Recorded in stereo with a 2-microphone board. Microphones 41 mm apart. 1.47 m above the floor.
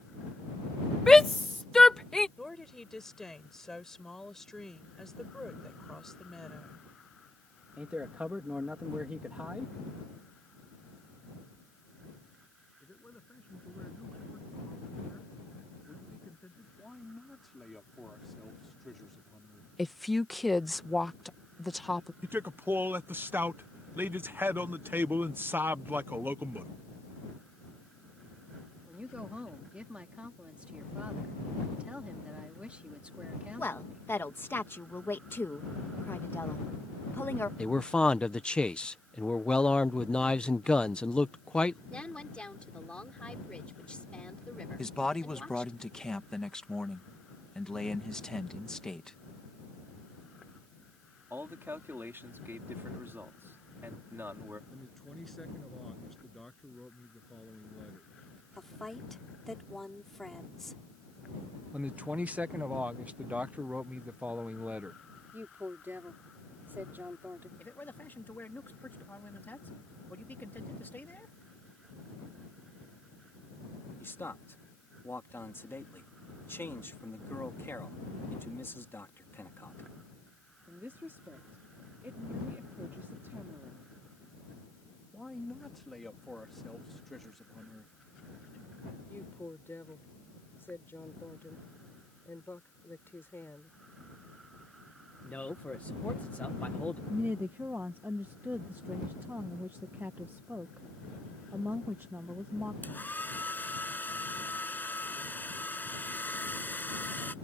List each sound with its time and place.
1.1 s a shout: 15° left (ahead or behind)
2.4 s a woman speaking: 10° left (ahead or behind)
7.8 s a man speaking: 35° right (ahead or behind)
12.8 s a man speaking: 40° left (ahead or behind)
16.8 s a man speaking: 5° left (ahead or behind)
19.8 s a woman speaking: centre (ahead or behind)
22.2 s a man speaking: 65° right (ahead or behind)
28.9 s a woman speaking: 35° right (ahead or behind)
33.6 s a woman speaking: 80° left
37.6 s a man speaking: 25° left (ahead or behind)
41.9 s a woman speaking: 25° left (ahead or behind)
44.8 s a man speaking: 20° left (ahead or behind)
51.3 s a man speaking: 85° right
54.7 s a man speaking: 5° left (ahead or behind)
58.6 s a woman speaking: 10° left (ahead or behind)
61.7 s a man speaking: 40° right (ahead or behind)
65.3 s a woman speaking: 60° right (ahead or behind)
67.6 s a man speaking: 60° left (ahead or behind)
74.0 s a man speaking: 80° left
80.7 s a woman speaking: 80° right
85.1 s a man speaking: 5° left (ahead or behind)
89.1 s a woman speaking: 75° left (ahead or behind)
95.2 s a man speaking: 45° left (ahead or behind)
97.1 s a woman speaking: 65° right (ahead or behind)
102.8 s a hair dryer: 55° left (ahead or behind)